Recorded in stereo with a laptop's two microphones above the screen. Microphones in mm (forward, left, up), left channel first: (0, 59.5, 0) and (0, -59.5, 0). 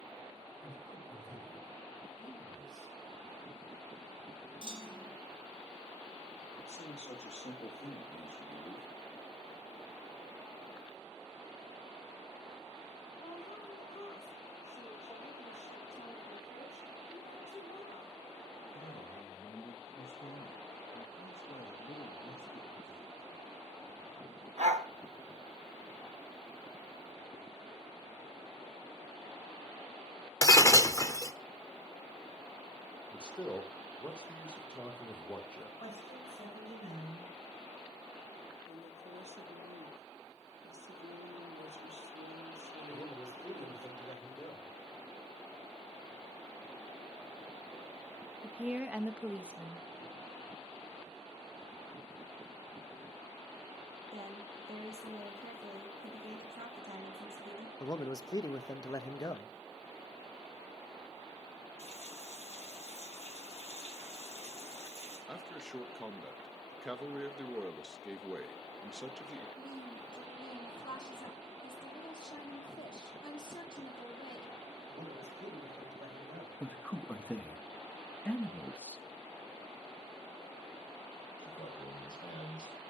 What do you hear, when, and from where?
0.6 s a man speaking: 40° left (ahead or behind), 6 m
4.6 s a clunk: 45° right (ahead or behind), 1.4 m
6.6 s a man speaking: 65° left (ahead or behind), 1.7 m
13.2 s a woman speaking: 75° left (ahead or behind), 4 m
18.7 s a man speaking: 60° left (ahead or behind), 0.9 m
24.6 s a dog barking: 70° right (ahead or behind), 3 m
30.4 s breaking glass: 30° left (ahead or behind), 0.7 m
33.1 s a man speaking: 10° left (ahead or behind), 1.3 m
35.8 s a woman speaking: 65° left (ahead or behind), 6 m
38.7 s a woman speaking: 70° right (ahead or behind), 1.4 m
42.9 s a man speaking: 30° left (ahead or behind), 3.5 m
48.4 s a woman speaking: 10° right (ahead or behind), 0.9 m
54.1 s a woman speaking: 55° right (ahead or behind), 1.7 m
57.8 s a man speaking: 35° left (ahead or behind), 0.5 m
61.8 s a running tap: 60° right (ahead or behind), 4 m
65.3 s a man speaking: 5° right (ahead or behind), 1.0 m
69.6 s a woman speaking: 40° left (ahead or behind), 2.5 m
74.9 s a man speaking: 80° right, 4 m
76.6 s a man speaking: 10° left (ahead or behind), 1.0 m
81.4 s a man speaking: 40° left (ahead or behind), 3 m